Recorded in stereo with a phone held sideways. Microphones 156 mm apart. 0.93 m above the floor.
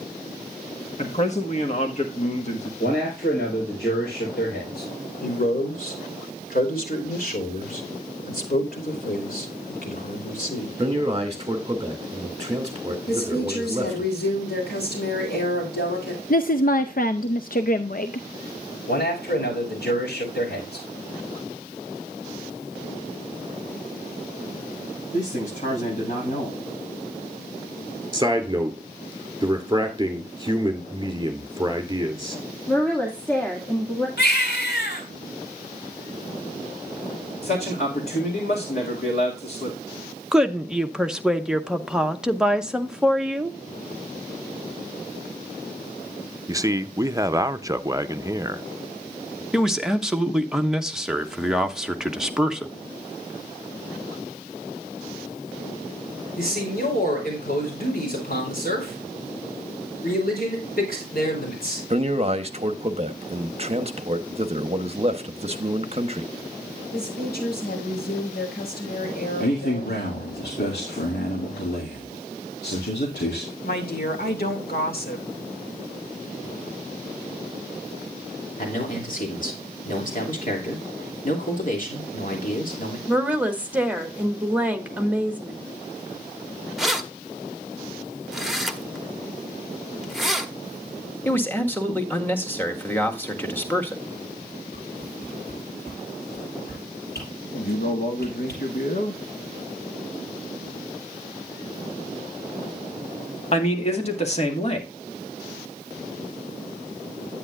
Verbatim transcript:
And presently an object loomed into view. One after another, the jurors shook their heads. He rose, tried to straighten his shoulders, and spoke to the face he could hardly see. Turn your eyes toward Quebec and transport. His features had resumed their customary air of delicate... This is my friend, Mister Grimwig. One after another, the jurors shook their heads. These things Tarzan did not know. Side note, the refracting human medium for ideas. Marilla stared in blank. Such an opportunity must never be allowed to slip. Couldn't you persuade your papa to buy some for you? You see, we have our chuck wagon here. It was absolutely unnecessary for the officer to disperse it. You see, Muir imposed duties upon the serf. Religion fixed their limits. Turn your eyes toward Quebec and transport thither what is left of this ruined country. His features had resumed their customary air. Anything round is best for an animal to lay in, such as a tick. My dear, I don't gossip. And no antecedents, no established character, no cultivation, no ideas, no... Marilla stared in blank amazement. It was absolutely unnecessary for the officer to disperse it. You no longer drink your beer? I mean, isn't it the same way?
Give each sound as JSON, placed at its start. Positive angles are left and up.
{"t": 1.0, "sound": "a man speaking", "side_deg": 45, "distance_m": 1.1}
{"t": 2.8, "sound": "a man speaking", "side_deg": 80, "distance_m": 4.0}
{"t": 5.2, "sound": "a man speaking", "side_deg": 60, "distance_m": 3.0}
{"t": 10.8, "sound": "a man speaking", "side_deg": -20, "distance_m": 2.5}
{"t": 13.1, "sound": "a woman speaking", "side_deg": 80, "distance_m": 6.5}
{"t": 16.3, "sound": "a woman speaking", "side_deg": 60, "distance_m": 0.6}
{"t": 18.9, "sound": "a man speaking", "side_deg": 80, "distance_m": 6.5}
{"t": 25.1, "sound": "a man speaking", "side_deg": 40, "distance_m": 8.0}
{"t": 28.1, "sound": "a man speaking", "side_deg": -25, "distance_m": 3.0}
{"t": 32.7, "sound": "a woman speaking", "side_deg": 10, "distance_m": 2.0}
{"t": 34.2, "sound": "a baby crying", "side_deg": 85, "distance_m": 4.5}
{"t": 37.4, "sound": "a man speaking", "side_deg": 65, "distance_m": 2.0}
{"t": 40.3, "sound": "a woman speaking", "side_deg": -5, "distance_m": 0.7}
{"t": 46.5, "sound": "a man speaking", "side_deg": -20, "distance_m": 0.6}
{"t": 49.5, "sound": "a man speaking", "side_deg": -5, "distance_m": 0.9}
{"t": 56.4, "sound": "a man speaking", "side_deg": 65, "distance_m": 4.0}
{"t": 61.9, "sound": "a man speaking", "side_deg": -40, "distance_m": 1.0}
{"t": 66.9, "sound": "a woman speaking", "side_deg": 70, "distance_m": 5.5}
{"t": 69.4, "sound": "a man speaking", "side_deg": 75, "distance_m": 2.5}
{"t": 73.6, "sound": "a woman speaking", "side_deg": 65, "distance_m": 2.5}
{"t": 78.6, "sound": "a man speaking", "side_deg": 55, "distance_m": 2.5}
{"t": 83.1, "sound": "a woman speaking", "side_deg": -10, "distance_m": 1.6}
{"t": 86.8, "sound": "keys jangling", "side_deg": 0, "distance_m": 1.0}
{"t": 91.2, "sound": "a man speaking", "side_deg": 10, "distance_m": 1.5}
{"t": 94.7, "sound": "a whoosh", "side_deg": 85, "distance_m": 5.5}
{"t": 97.5, "sound": "a man speaking", "side_deg": 60, "distance_m": 1.3}
{"t": 103.5, "sound": "a man speaking", "side_deg": 40, "distance_m": 1.9}